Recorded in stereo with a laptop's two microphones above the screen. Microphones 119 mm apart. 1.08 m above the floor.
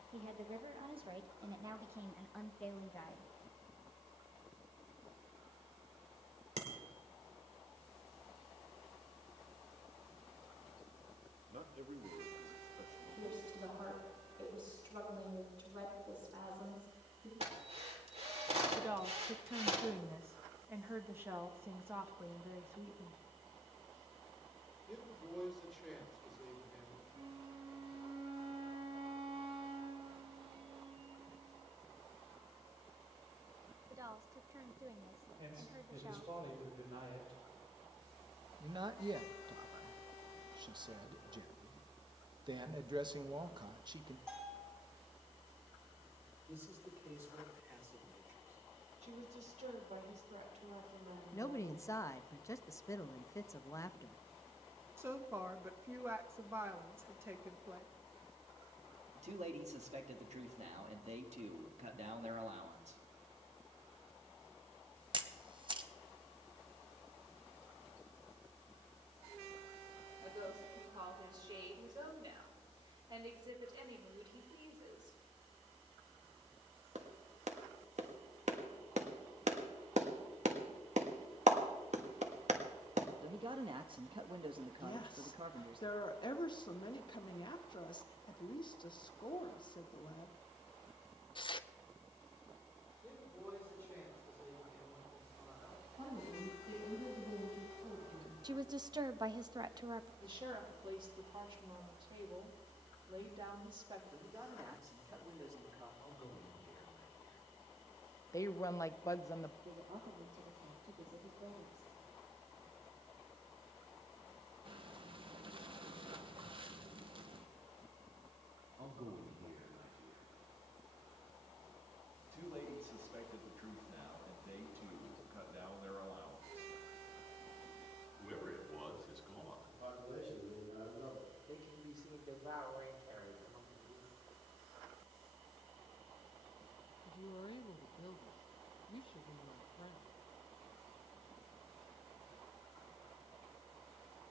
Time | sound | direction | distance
0.1 | a woman speaking | 65° right (ahead or behind) | 1.6 m
6.6 | a bicycle bell | 75° right (ahead or behind) | 2.5 m
11.5 | a man speaking | 80° right | 1.3 m
13.1 | a woman speaking | 45° right (ahead or behind) | 9 m
17.4 | a drill | 60° right (ahead or behind) | 3.5 m
18.8 | a woman speaking | 20° right (ahead or behind) | 0.8 m
24.9 | a man speaking | centre (ahead or behind) | 4 m
27.1 | a flute | 45° right (ahead or behind) | 1.1 m
33.9 | a woman speaking | 25° right (ahead or behind) | 1.0 m
35.4 | a man speaking | 45° right (ahead or behind) | 6 m
38.6 | a man speaking | 40° right (ahead or behind) | 0.6 m
44.3 | a bell | 20° right (ahead or behind) | 6 m
46.5 | a man speaking | 20° right (ahead or behind) | 2.5 m
49.0 | a woman speaking | 70° right (ahead or behind) | 3 m
51.3 | a woman speaking | 25° left (ahead or behind) | 0.9 m
55.0 | a woman speaking | 20° right (ahead or behind) | 1.0 m
59.1 | a man speaking | 70° right (ahead or behind) | 1.8 m
65.1 | a camera shutter | 45° right (ahead or behind) | 1.0 m
70.2 | a woman speaking | 40° right (ahead or behind) | 4.5 m
77.0 | a clap | 80° right | 1.4 m
83.2 | a man speaking | 45° right (ahead or behind) | 1.0 m
84.8 | a woman speaking | 40° left (ahead or behind) | 1.0 m
91.3 | tearing paper | 45° left (ahead or behind) | 0.5 m
93.0 | a man speaking | 25° right (ahead or behind) | 4.5 m
96.0 | a woman speaking | 65° right (ahead or behind) | 9 m
98.4 | a woman speaking | 35° right (ahead or behind) | 0.9 m
100.2 | a woman speaking | 40° right (ahead or behind) | 2 m
104.1 | a man speaking | 25° right (ahead or behind) | 2.5 m
106.0 | a man speaking | 20° left (ahead or behind) | 4.5 m
108.3 | a woman speaking | 25° left (ahead or behind) | 0.6 m
109.6 | a woman speaking | 80° right | 2 m
114.6 | breathing | 45° right (ahead or behind) | 0.7 m
118.8 | a man speaking | 85° right | 1.9 m
122.2 | a man speaking | 20° right (ahead or behind) | 5 m
128.2 | a man speaking | centre (ahead or behind) | 3.5 m
129.7 | a man speaking | 85° right | 8.5 m
131.5 | a woman speaking | 40° right (ahead or behind) | 3 m
137.1 | a woman speaking | 45° left (ahead or behind) | 0.6 m